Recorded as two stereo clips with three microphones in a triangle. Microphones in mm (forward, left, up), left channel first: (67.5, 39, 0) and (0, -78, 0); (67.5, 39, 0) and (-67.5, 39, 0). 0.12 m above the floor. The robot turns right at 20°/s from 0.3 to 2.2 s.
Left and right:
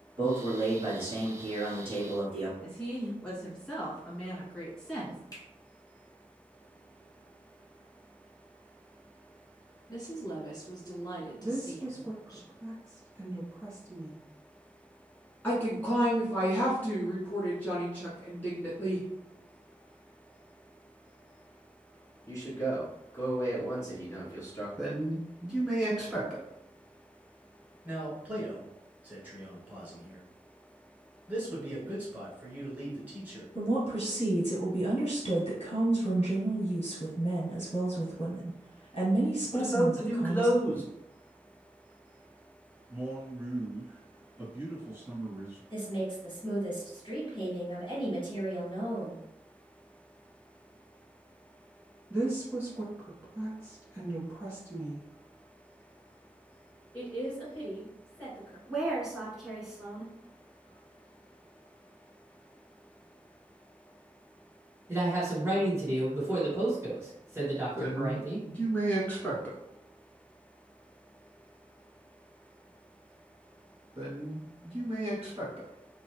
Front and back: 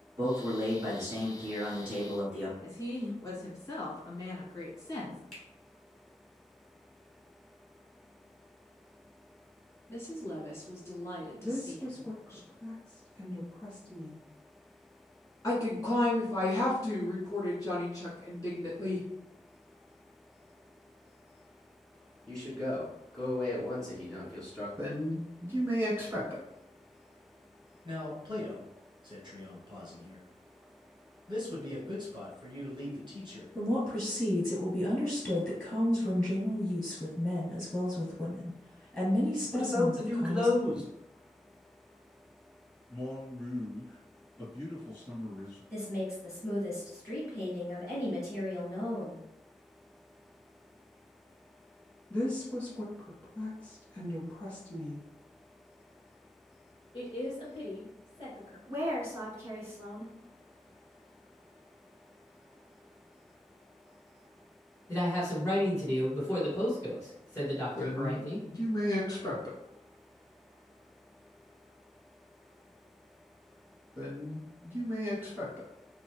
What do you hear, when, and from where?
0.2 s a man speaking: 140° right, 1.8 m; by 2.5 s 100° right, 1.8 m
2.6 s a woman speaking: 15° right, 1.2 m
5.3 s a finger snap: 85° left, 1.4 m
9.9 s a woman speaking: 50° left, 1.2 m
11.4 s a woman speaking: 75° right, 1.1 m
15.4 s a woman speaking: straight ahead, 1.7 m
22.3 s a man speaking: 80° left, 1.1 m
24.8 s a man speaking: 160° left, 1.3 m
27.9 s a man speaking: 175° left, 1.4 m
33.5 s a woman speaking: 70° left, 1.7 m
39.5 s a man speaking: 110° left, 1.1 m
42.9 s a man speaking: 60° right, 1.9 m
45.7 s a woman speaking: 50° left, 1.9 m
52.1 s a woman speaking: 60° right, 1.2 m
56.9 s a woman speaking: 10° right, 1.9 m
58.7 s a woman speaking: 160° left, 1.1 m
64.9 s a man speaking: 65° right, 1.9 m
67.8 s a man speaking: 5° right, 1.2 m
74.0 s a man speaking: 110° right, 2.0 m